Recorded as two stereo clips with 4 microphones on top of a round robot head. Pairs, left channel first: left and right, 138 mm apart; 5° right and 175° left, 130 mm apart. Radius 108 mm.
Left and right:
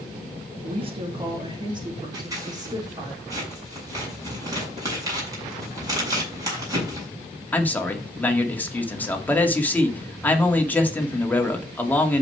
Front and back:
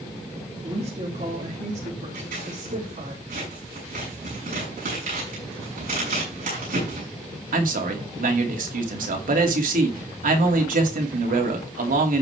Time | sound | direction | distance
0.6 | a woman speaking | 135° right | 2.5 m
2.1 | scissors | 155° right | 7.5 m
7.5 | a man speaking | 170° left | 2.5 m